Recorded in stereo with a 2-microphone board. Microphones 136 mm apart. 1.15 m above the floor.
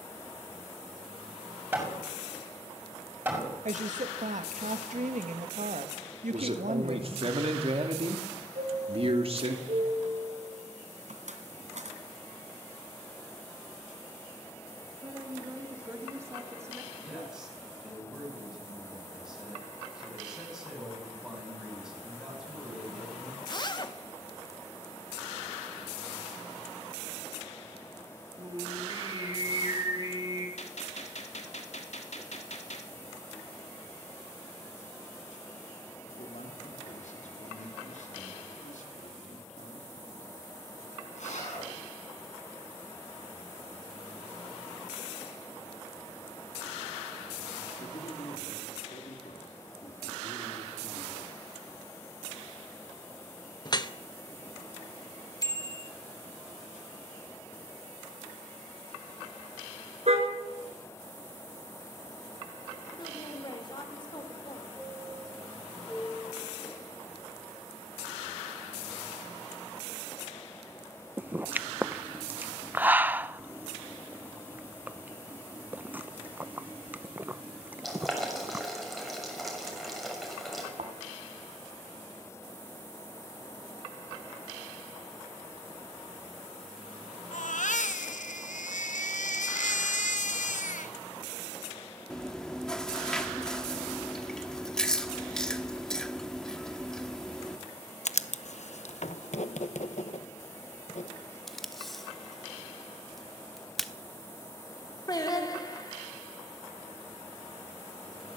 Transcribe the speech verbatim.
As you sit back, half dreaming in your car, you Was keep it wondering. Only feminine vanity? Mere sin? Well, are you going to refer to yourself as that? Yes. Their word was more than they said. So they set sail to find reason. And that's where they were.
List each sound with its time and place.
1.7 s hammering: 15° right (ahead or behind), 7 m
3.6 s a woman speaking: 70° right (ahead or behind), 1.6 m
6.3 s a man speaking: 50° right (ahead or behind), 3 m
8.6 s a chime: 65° right (ahead or behind), 2.5 m
15.0 s a woman speaking: 20° right (ahead or behind), 2.5 m
16.9 s a man speaking: 5° right (ahead or behind), 9.5 m
23.4 s a zipper: 35° left (ahead or behind), 1.0 m
28.4 s singing: 35° right (ahead or behind), 3 m
30.6 s a gunshot: 65° left (ahead or behind), 3 m
36.0 s a man speaking: 80° left, 3.5 m
41.1 s a zipper: 70° left (ahead or behind), 7 m
47.8 s a man speaking: 65° left (ahead or behind), 3.5 m
53.6 s dripping: 35° left (ahead or behind), 1.0 m
55.4 s a bicycle bell: 30° left (ahead or behind), 2.5 m
60.1 s a car horn: 55° right (ahead or behind), 6 m
63.0 s a woman speaking: 35° left (ahead or behind), 3.5 m
64.8 s a chime: 15° left (ahead or behind), 8 m
71.2 s a pop: 15° right (ahead or behind), 0.6 m
77.8 s boiling: centre (ahead or behind), 6 m
80.8 s a thud: 65° right (ahead or behind), 2.5 m
87.3 s a baby crying: 80° left, 1.0 m
92.1 s chewing: 5° left (ahead or behind), 1.1 m
98.0 s writing: 65° left (ahead or behind), 0.9 m
101.5 s tape being pulled: centre (ahead or behind), 1.2 m
105.1 s singing: 30° left (ahead or behind), 2.5 m